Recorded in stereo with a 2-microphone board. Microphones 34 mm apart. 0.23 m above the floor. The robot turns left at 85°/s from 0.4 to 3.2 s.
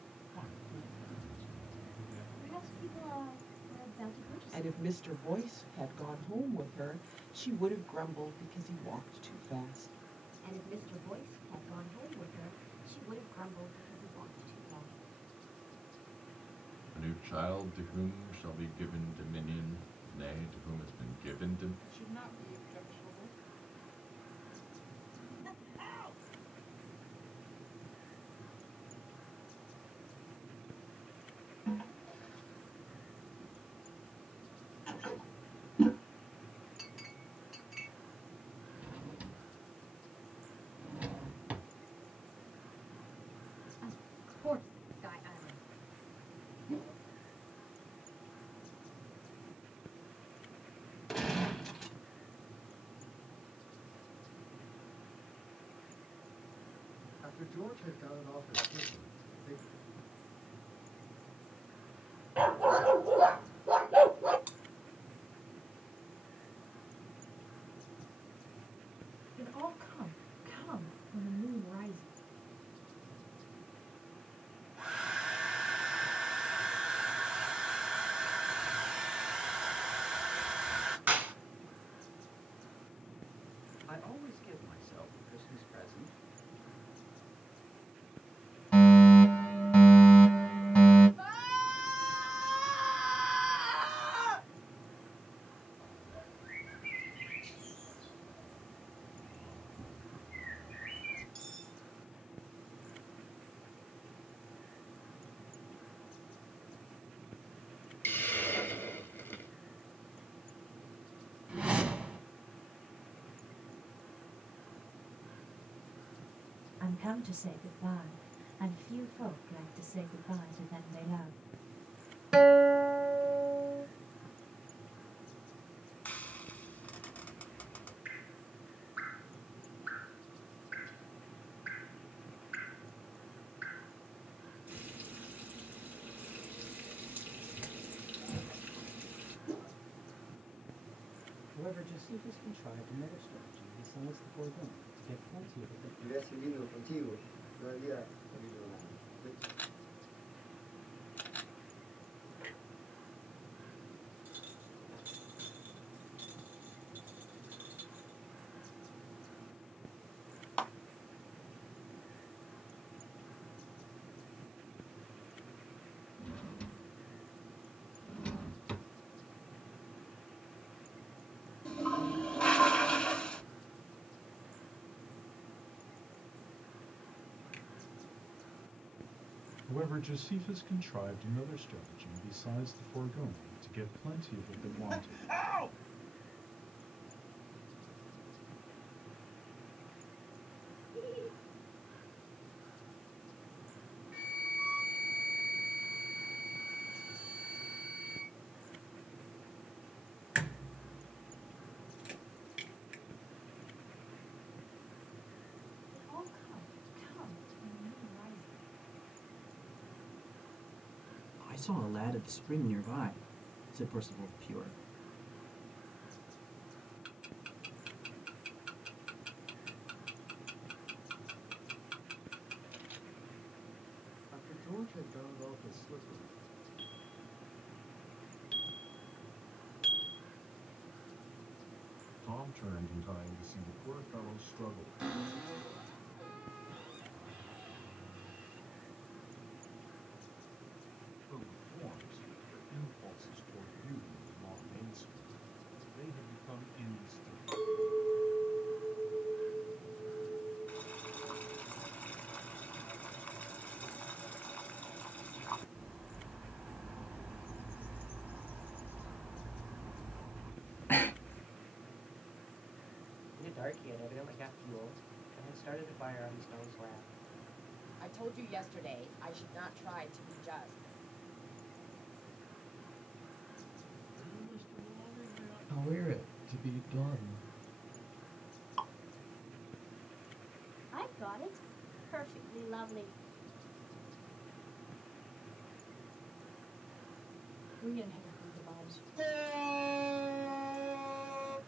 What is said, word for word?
And if Mister Boyce had gone home with her, she would have grumbled because he walked too fast. And if Mister Boyce had gone home with her, she would have grumbled because he walked too fast. A new child to whom shall be given dominion, nay, to whom has been given dominion. Should not be objectionable. Ow! After George had gotten off his slipper, they... Then all come, come when the moon rises. I always give myself a Christmas present. I'm come to say goodbye, and few folk like to say goodbye to them they love. However, Josephus contrived another strategy besides the foregoing to get plenty of the liquid. Grazie vino contigo, todavía ha habido nada. However, Josephus contrived another strategy besides the foregoing to get plenty of what they wanted. Ow! I saw a lad at the spring nearby, said Percival the Pure. After George had gotten off his slipper, Tom turned in time to see the poor fellow struggle. Impulses toward beauty along Main Street, they had become indistinct. In the dark, he had evidently got fuel and had started a fire on the stone slab. I told you yesterday I should not try to be just. How were it to be done? I've got it. Perfectly lovely. Rian had heard the bobs.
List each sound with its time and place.
0.3 s a man speaking: 155° left, 2 m; by 2.3 s straight ahead, 2 m
2.4 s a woman speaking: 135° right, 1.9 m; by 4.8 s 155° left, 1.9 m
4.5 s a woman speaking: 5° right (ahead or behind), 1.0 m
10.4 s a woman speaking: 50° right (ahead or behind), 2.5 m
16.9 s a man speaking: 40° right (ahead or behind), 2 m
21.8 s a woman speaking: 20° left (ahead or behind), 1.1 m
25.1 s laughter: 35° right (ahead or behind), 1.4 m
31.7 s a toilet flushing: 30° left (ahead or behind), 0.8 m
36.8 s a clink: 5° right (ahead or behind), 1.1 m
38.7 s a drawer: 45° right (ahead or behind), 0.9 m
43.8 s a woman speaking: 55° right (ahead or behind), 2 m
46.7 s a whoosh: 25° right (ahead or behind), 2 m
51.1 s a gunshot: centre (ahead or behind), 1.1 m
57.2 s a man speaking: 5° left (ahead or behind), 2 m
58.5 s crumpling: 40° left (ahead or behind), 0.8 m
62.4 s a dog barking: 45° right (ahead or behind), 0.9 m
64.5 s chewing: 50° right (ahead or behind), 0.9 m
69.4 s a woman speaking: 55° right (ahead or behind), 2.5 m
74.8 s a hair dryer: 30° right (ahead or behind), 1.5 m
81.1 s a clap: 55° right (ahead or behind), 2.5 m
83.9 s a man speaking: 30° left (ahead or behind), 1.1 m
88.7 s a fire alarm: 30° left (ahead or behind), 2 m
91.2 s a shout: 20° right (ahead or behind), 1.4 m
95.8 s a bird: 10° left (ahead or behind), 2.0 m
101.3 s cutlery clinking: 20° left (ahead or behind), 0.7 m
108.0 s a hiss: 85° left, 0.8 m
111.5 s a whoosh: 35° right (ahead or behind), 1.0 m
116.8 s a woman speaking: 30° right (ahead or behind), 1.1 m
122.3 s a guitar: 15° right (ahead or behind), 0.8 m
126.0 s frying: 50° left (ahead or behind), 0.6 m
128.1 s dripping: 50° right (ahead or behind), 2.5 m
134.7 s frying: 60° right (ahead or behind), 1.9 m
139.5 s a whoosh: 45° right (ahead or behind), 2 m
141.6 s a man speaking: 35° right (ahead or behind), 1.1 m
146.0 s a man speaking: 35° left (ahead or behind), 1.5 m
149.4 s a camera shutter: 55° left (ahead or behind), 0.6 m
152.4 s a clunk: 65° right (ahead or behind), 2.0 m
154.2 s a clink: 65° right (ahead or behind), 2 m
160.6 s a clap: 30° left (ahead or behind), 0.9 m
166.2 s a drawer: 25° left (ahead or behind), 1.3 m
171.7 s a toilet flushing: 25° left (ahead or behind), 0.8 m
177.5 s a finger snap: 35° left (ahead or behind), 1.1 m
179.7 s a man speaking: 30° right (ahead or behind), 1.3 m
184.6 s laughter: 10° left (ahead or behind), 1.1 m
190.9 s laughter: 10° right (ahead or behind), 2 m
194.1 s a flute: 40° right (ahead or behind), 1.3 m
200.3 s a crack: 30° right (ahead or behind), 1.8 m
205.9 s a woman speaking: 20° right (ahead or behind), 1.5 m
211.4 s a man speaking: 10° left (ahead or behind), 2 m
217.1 s ticking: 25° right (ahead or behind), 1.4 m
222.7 s a camera shutter: 60° right (ahead or behind), 2.5 m
224.3 s a man speaking: 20° right (ahead or behind), 1.4 m
226.8 s a bell: 20° left (ahead or behind), 1.5 m
232.2 s a man speaking: 50° right (ahead or behind), 2.5 m
235.0 s a cupboard door: 30° right (ahead or behind), 1.9 m
241.3 s a man speaking: 20° left (ahead or behind), 1.1 m
247.5 s a clink: 15° right (ahead or behind), 1.5 m
250.7 s boiling: 50° left (ahead or behind), 1.0 m
255.8 s a bird: 60° right (ahead or behind), 2 m
260.6 s breathing: 75° left (ahead or behind), 0.6 m
263.4 s a man speaking: 30° left (ahead or behind), 1.1 m
268.0 s a woman speaking: 20° right (ahead or behind), 0.9 m
274.1 s a man speaking: 55° right (ahead or behind), 2.5 m
275.7 s a man speaking: 35° right (ahead or behind), 2 m
278.8 s dripping: 10° left (ahead or behind), 0.7 m
280.9 s a woman speaking: 5° left (ahead or behind), 1.0 m
287.8 s a woman speaking: 10° left (ahead or behind), 1.1 m
289.2 s a shout: 30° right (ahead or behind), 1.1 m